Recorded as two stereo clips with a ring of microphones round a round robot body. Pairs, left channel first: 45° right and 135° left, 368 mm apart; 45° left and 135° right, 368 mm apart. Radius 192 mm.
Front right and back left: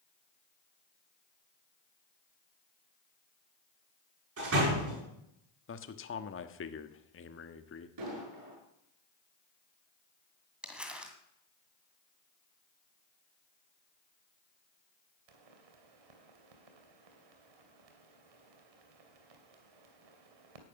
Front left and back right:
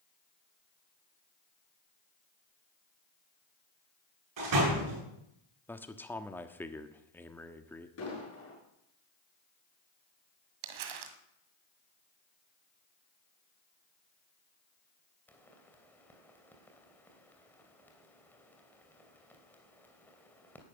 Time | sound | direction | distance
4.4 | a door slam | 170° right | 7.5 m
5.7 | a man speaking | 35° right | 1.2 m
8.0 | an explosion | 100° left | 7 m
10.6 | crumpling | 140° right | 1.9 m
15.3 | a pop | 130° left | 2.5 m